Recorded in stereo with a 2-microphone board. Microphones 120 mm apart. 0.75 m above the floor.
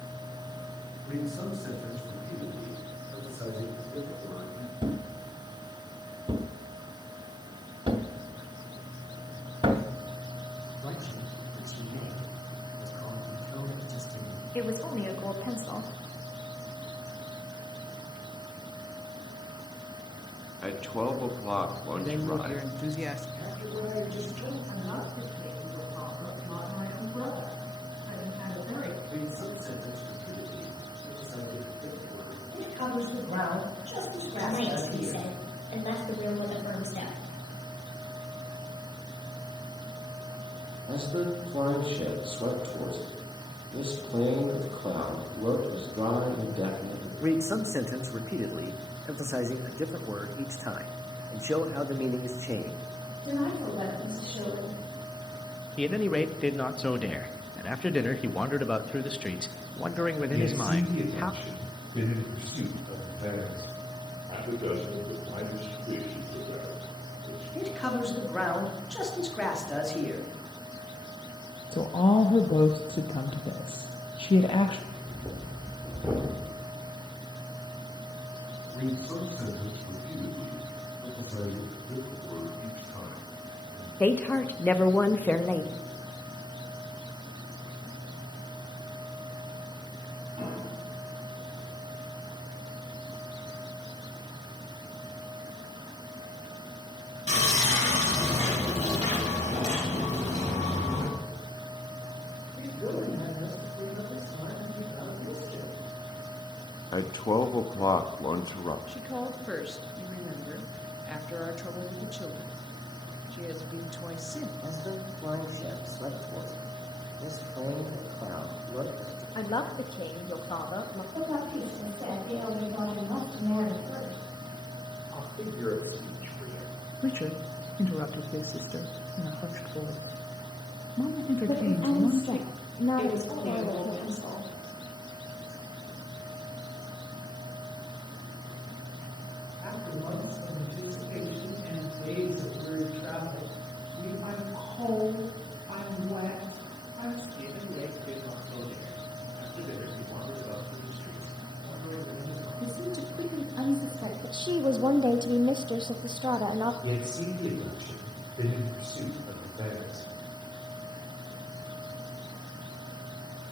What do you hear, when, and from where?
1.0 s a man speaking: centre (ahead or behind), 4 m; by 4.7 s 35° right (ahead or behind), 2.5 m
4.8 s a thud: 50° right (ahead or behind), 0.6 m
10.8 s a man speaking: 30° left (ahead or behind), 2.0 m
14.5 s a woman speaking: 15° left (ahead or behind), 1.1 m
20.6 s a man speaking: 5° left (ahead or behind), 1.0 m
22.0 s a man speaking: centre (ahead or behind), 0.6 m
23.4 s a man speaking: 70° right (ahead or behind), 2.5 m
24.7 s a man speaking: 10° right (ahead or behind), 6.5 m
29.1 s a man speaking: 20° right (ahead or behind), 5.5 m
32.5 s a man speaking: 70° right (ahead or behind), 5 m
34.4 s a woman speaking: 70° left (ahead or behind), 3 m
40.9 s a man speaking: 50° right (ahead or behind), 1.6 m
47.2 s a man speaking: 25° right (ahead or behind), 0.8 m
53.2 s a woman speaking: 40° right (ahead or behind), 5 m
55.8 s a man speaking: 10° left (ahead or behind), 0.5 m
60.3 s a man speaking: 45° right (ahead or behind), 4.5 m
64.3 s a man speaking: 60° right (ahead or behind), 2 m
67.5 s a man speaking: 5° left (ahead or behind), 1.8 m
71.7 s a woman speaking: 45° left (ahead or behind), 0.6 m
74.9 s breathing: 15° right (ahead or behind), 2 m
78.7 s a man speaking: 10° left (ahead or behind), 3.5 m
84.0 s a woman speaking: 15° left (ahead or behind), 0.6 m
90.4 s a piano: 80° right, 6 m
97.3 s sawing: 70° right (ahead or behind), 5.5 m
102.6 s a man speaking: 20° left (ahead or behind), 2.5 m
106.9 s a man speaking: 35° left (ahead or behind), 0.6 m
108.9 s a woman speaking: centre (ahead or behind), 1.0 m
114.6 s a man speaking: 30° right (ahead or behind), 1.4 m
119.3 s a man speaking: 40° left (ahead or behind), 0.9 m
121.1 s a woman speaking: 45° right (ahead or behind), 5.5 m
125.1 s a man speaking: 15° left (ahead or behind), 1.8 m
127.0 s a woman speaking: 20° left (ahead or behind), 0.6 m
131.4 s a woman speaking: 50° left (ahead or behind), 0.8 m
133.0 s a woman speaking: 65° left (ahead or behind), 2.5 m
139.6 s a woman speaking: 15° left (ahead or behind), 4 m
144.2 s a woman speaking: 50° right (ahead or behind), 5 m
147.4 s a man speaking: 60° right (ahead or behind), 5 m
152.6 s a woman speaking: 35° right (ahead or behind), 1.4 m
154.2 s a woman speaking: 40° right (ahead or behind), 0.7 m
156.8 s a man speaking: 40° right (ahead or behind), 2.5 m